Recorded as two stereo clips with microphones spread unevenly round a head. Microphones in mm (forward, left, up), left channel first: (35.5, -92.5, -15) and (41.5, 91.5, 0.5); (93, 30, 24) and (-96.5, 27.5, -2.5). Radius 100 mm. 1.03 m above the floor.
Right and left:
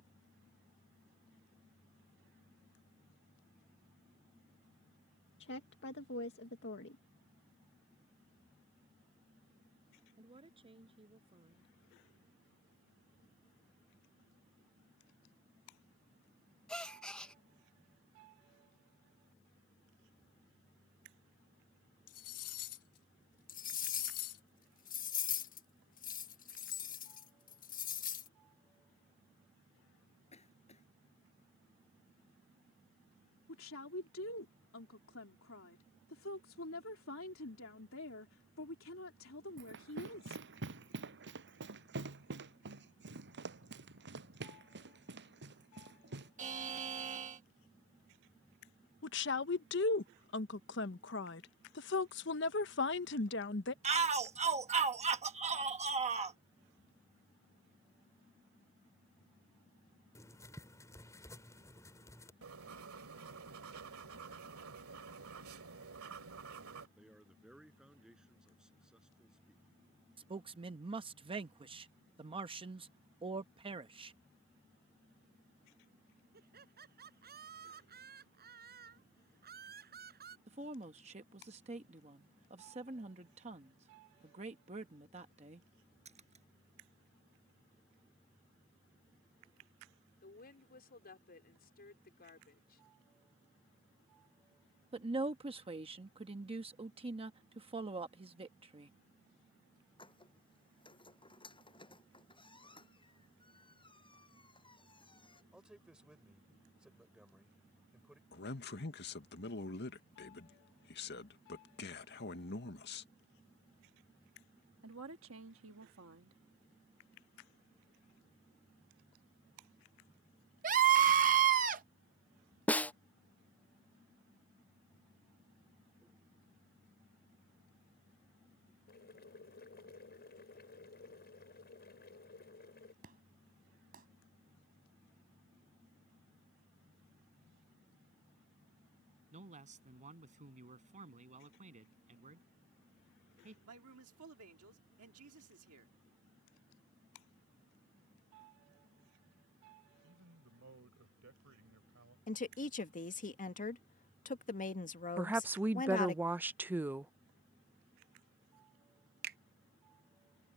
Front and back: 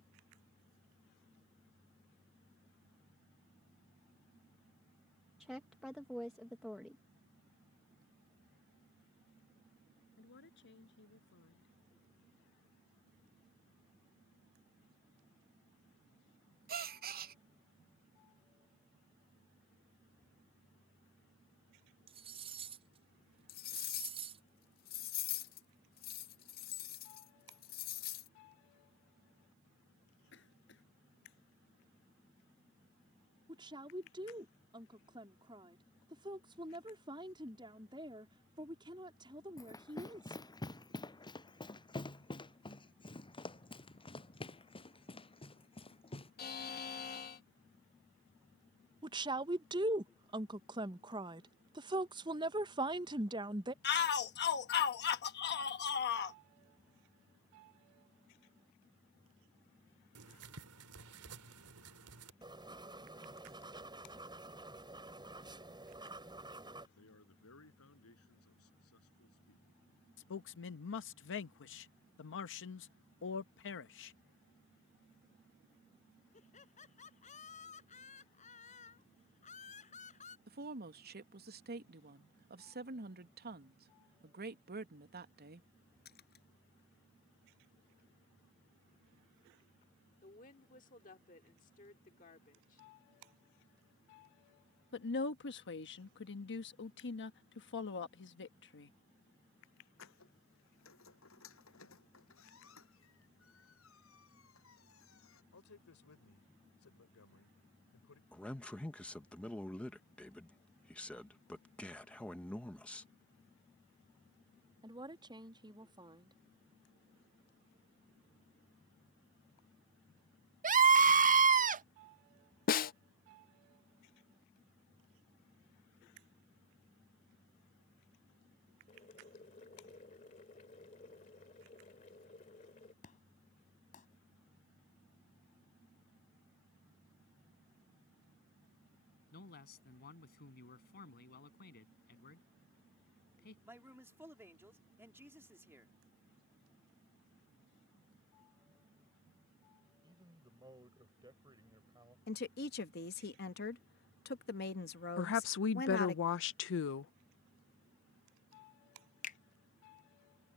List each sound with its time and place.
5.4 s a woman speaking: 95° right
10.2 s a woman speaking: 25° left
16.7 s a gasp: 175° right
22.1 s cutlery clinking: 115° right
23.5 s cutlery clinking: 45° right
30.3 s a cough: 35° right
33.5 s a woman speaking: 110° right
39.6 s running footsteps: 70° left; by 46.3 s 60° left
46.4 s a buzzer: 40° left
49.0 s a woman speaking: 115° right
53.8 s a shout: 35° left
60.1 s writing: 170° right
62.4 s writing: 110° left
67.0 s a man speaking: straight ahead
70.2 s a man speaking: 25° left
76.3 s laughter: 50° left
80.5 s a woman speaking: 150° left
86.0 s a splash: 35° left
90.2 s a woman speaking: 55° right
94.9 s a woman speaking: 25° left
100.0 s a squeak: 30° right
105.5 s a man speaking: 5° left
108.3 s a man speaking: 90° right
114.8 s a woman speaking: 115° left
120.6 s a scream: 140° left
122.7 s a snare drum: 20° right
128.9 s boiling: 55° right
133.0 s an explosion: 50° left
139.3 s a man speaking: 40° left
143.7 s a man speaking: 105° left
150.0 s a man speaking: 110° left
152.3 s a woman speaking: 45° right
155.2 s a woman speaking: 5° left
159.2 s a finger snap: 50° left